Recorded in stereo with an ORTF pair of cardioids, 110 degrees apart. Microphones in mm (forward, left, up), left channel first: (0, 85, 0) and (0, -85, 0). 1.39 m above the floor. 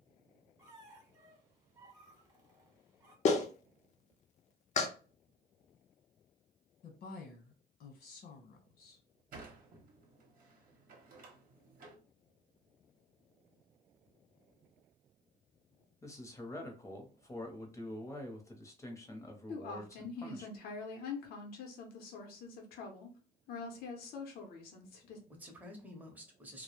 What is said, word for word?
The Buyer of Sorrows. This is heretical, for it would do away with the distinction of rewards and punishment. Too often he is entirely unconscious of the sources of trouble, or else he has social reasons to... Dis- what surprised me most was his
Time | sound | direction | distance
0.6 | a squeak | 20° right | 1.0 m
3.2 | a clap | 45° left | 0.5 m
6.8 | a woman speaking | 65° left | 1.1 m
9.3 | a sliding door | 55° right | 0.8 m
16.0 | a man speaking | 15° left | 0.7 m
19.5 | a woman speaking | 70° left | 0.7 m
25.3 | a man speaking | 10° right | 0.7 m